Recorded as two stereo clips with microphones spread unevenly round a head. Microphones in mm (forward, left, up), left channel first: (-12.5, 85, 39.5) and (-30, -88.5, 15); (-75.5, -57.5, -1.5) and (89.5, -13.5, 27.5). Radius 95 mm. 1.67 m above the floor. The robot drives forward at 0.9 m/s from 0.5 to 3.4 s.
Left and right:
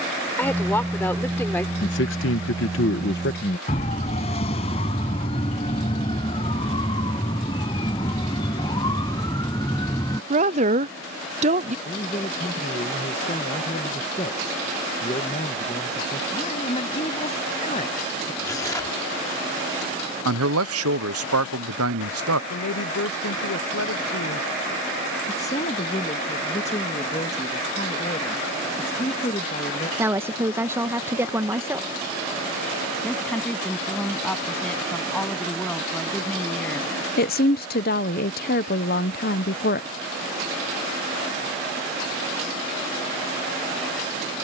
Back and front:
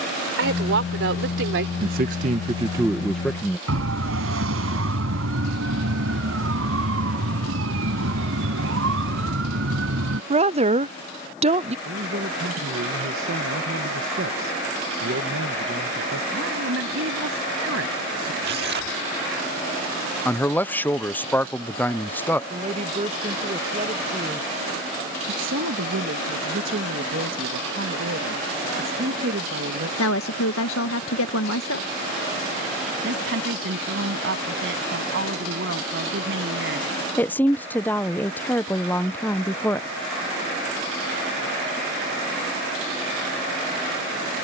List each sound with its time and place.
0.4 s a woman speaking: 5° left
1.8 s a man speaking: 55° left; by 3.6 s 115° left
3.7 s a siren: 25° left; by 10.2 s 15° left
10.3 s a woman speaking: 40° right
11.8 s a man speaking: 30° left
16.3 s a man speaking: 25° left
18.4 s tearing paper: 15° left
20.2 s a man speaking: 80° right
22.5 s a woman speaking: 75° left
25.3 s a woman speaking: 30° left
30.0 s a woman speaking: 175° right
33.0 s a woman speaking: straight ahead
37.2 s a woman speaking: 110° left